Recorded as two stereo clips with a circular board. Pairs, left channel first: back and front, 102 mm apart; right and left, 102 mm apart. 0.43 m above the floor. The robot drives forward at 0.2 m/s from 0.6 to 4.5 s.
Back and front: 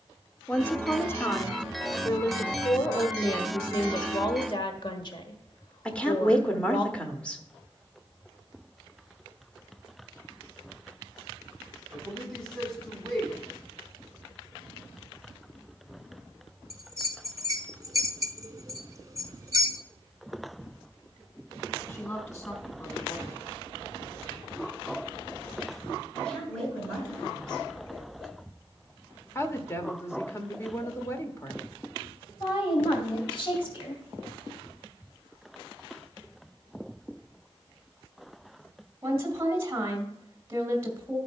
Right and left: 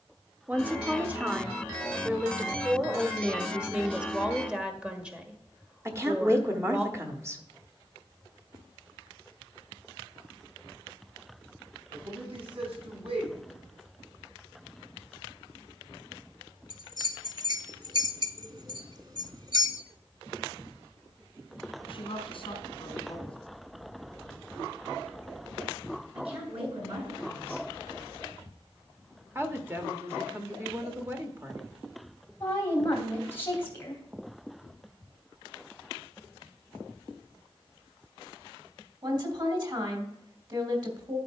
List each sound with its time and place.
0.5 s a woman speaking: 135° left, 0.8 m; by 6.8 s 165° left, 1.3 m
5.8 s a woman speaking: 115° left, 1.3 m
11.9 s a man speaking: 95° left, 4.5 m
16.7 s a bell: 50° left, 0.6 m
21.9 s a woman speaking: 120° right, 3 m
26.1 s a woman speaking: 100° left, 5.5 m
29.4 s a woman speaking: 135° left, 1.0 m
32.4 s a woman speaking: 155° right, 3 m
39.0 s a woman speaking: 60° left, 2.5 m